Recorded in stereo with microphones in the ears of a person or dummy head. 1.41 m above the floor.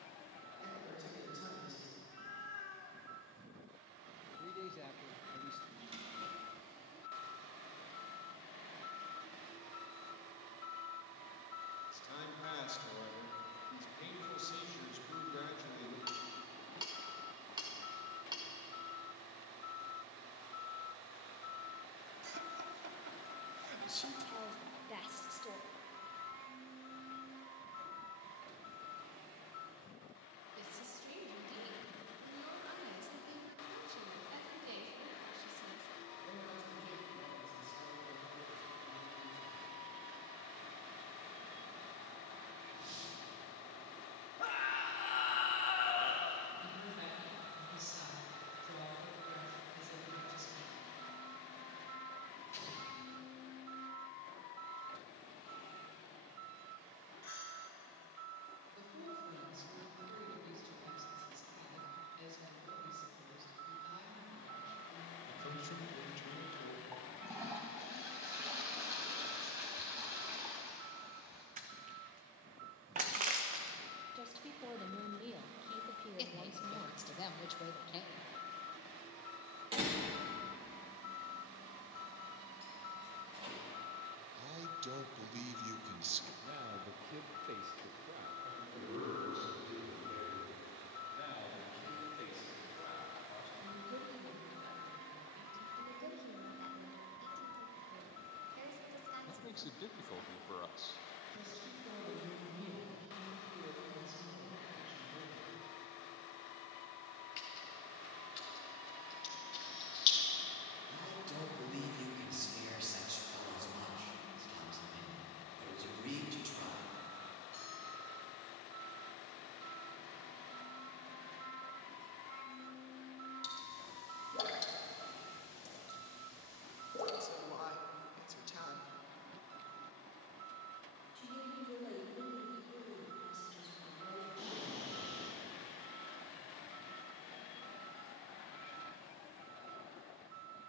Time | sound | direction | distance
0.6 | a man speaking | 25° right (ahead or behind) | 5.5 m
2.0 | a cat meowing | 40° left (ahead or behind) | 1.0 m
4.4 | a man speaking | 5° left (ahead or behind) | 0.7 m
5.7 | a drawer | 25° right (ahead or behind) | 0.7 m
11.9 | a man speaking | 70° left (ahead or behind) | 2 m
16.1 | ticking | 20° right (ahead or behind) | 0.9 m
22.2 | laughter | 60° right (ahead or behind) | 1.0 m
23.8 | a woman speaking | centre (ahead or behind) | 0.8 m
30.6 | a woman speaking | 70° right (ahead or behind) | 1.5 m
36.2 | a man speaking | 40° left (ahead or behind) | 3.5 m
42.7 | a whoosh | 65° right (ahead or behind) | 2.5 m
44.4 | a scream | 40° left (ahead or behind) | 1.6 m
46.6 | a woman speaking | 75° right (ahead or behind) | 5.5 m
52.5 | an explosion | 15° left (ahead or behind) | 1.3 m
57.2 | a clink | 15° left (ahead or behind) | 5.5 m
58.7 | a woman speaking | 50° right (ahead or behind) | 4 m
65.3 | a man speaking | 70° left (ahead or behind) | 1.9 m
66.9 | a toilet flushing | 15° right (ahead or behind) | 1.4 m
71.6 | crushing | 40° right (ahead or behind) | 0.9 m
74.2 | a woman speaking | 5° right (ahead or behind) | 0.7 m
76.2 | a woman speaking | 25° left (ahead or behind) | 1.0 m
79.7 | a door slam | 30° right (ahead or behind) | 2 m
84.3 | a man speaking | 35° right (ahead or behind) | 0.6 m
86.4 | a man speaking | 35° right (ahead or behind) | 0.5 m
88.4 | a man speaking | 35° right (ahead or behind) | 3.5 m
91.1 | a man speaking | 40° left (ahead or behind) | 3 m
93.6 | a woman speaking | 75° right (ahead or behind) | 2 m
95.8 | a woman speaking | 60° right (ahead or behind) | 1.2 m
99.3 | a man speaking | 25° left (ahead or behind) | 0.5 m
101.3 | a woman speaking | 40° right (ahead or behind) | 3 m
107.4 | typing on a keyboard | 40° left (ahead or behind) | 1.2 m
109.2 | a camera shutter | 30° left (ahead or behind) | 2.5 m
110.9 | a man speaking | 45° right (ahead or behind) | 3.5 m
117.5 | a bell | 10° right (ahead or behind) | 5.5 m
123.4 | a pop | 35° left (ahead or behind) | 3 m
127.2 | a woman speaking | 85° left | 1.6 m
131.2 | a woman speaking | centre (ahead or behind) | 6 m
134.4 | a drill | 25° right (ahead or behind) | 5.5 m